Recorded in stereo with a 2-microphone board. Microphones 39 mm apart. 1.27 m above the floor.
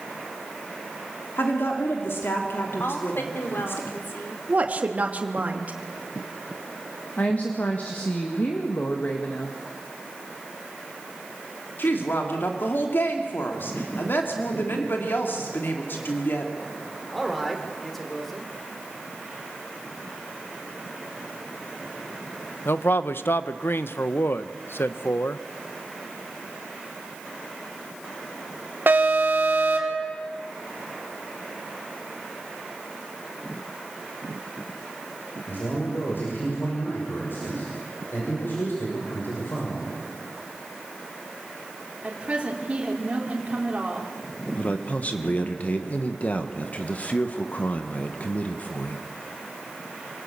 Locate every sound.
1.4 s a woman speaking: 85° left, 2.5 m
2.8 s a woman speaking: 80° left, 3 m
4.5 s a woman speaking: 40° right (ahead or behind), 1.8 m
7.2 s a woman speaking: 45° left (ahead or behind), 2.0 m
11.8 s a woman speaking: 65° left (ahead or behind), 2.5 m
17.1 s a man speaking: 5° left (ahead or behind), 3.5 m
22.6 s a man speaking: 75° left (ahead or behind), 0.9 m
28.9 s an alarm: 65° right (ahead or behind), 3.5 m
35.5 s a man speaking: 65° left (ahead or behind), 6 m
42.0 s a woman speaking: 30° right (ahead or behind), 3 m
44.6 s a man speaking: 40° left (ahead or behind), 1.4 m